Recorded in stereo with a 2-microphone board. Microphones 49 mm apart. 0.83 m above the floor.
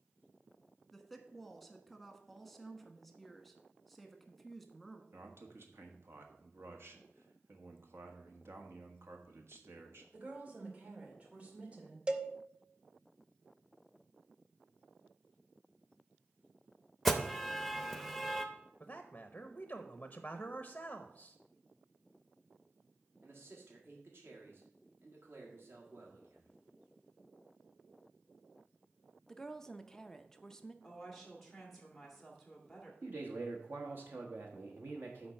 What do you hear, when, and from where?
0.9 s a woman speaking: centre (ahead or behind), 1.2 m
5.1 s a man speaking: 65° right (ahead or behind), 1.4 m
10.1 s a woman speaking: 30° right (ahead or behind), 2.5 m
12.1 s a cowbell: 20° right (ahead or behind), 0.7 m
17.1 s an alarm: centre (ahead or behind), 0.7 m
18.8 s a man speaking: 30° left (ahead or behind), 0.7 m
23.2 s a man speaking: 60° right (ahead or behind), 1.8 m
29.3 s a woman speaking: 15° left (ahead or behind), 0.6 m
30.8 s a woman speaking: 10° left (ahead or behind), 2.5 m
33.0 s a man speaking: 55° right (ahead or behind), 1.0 m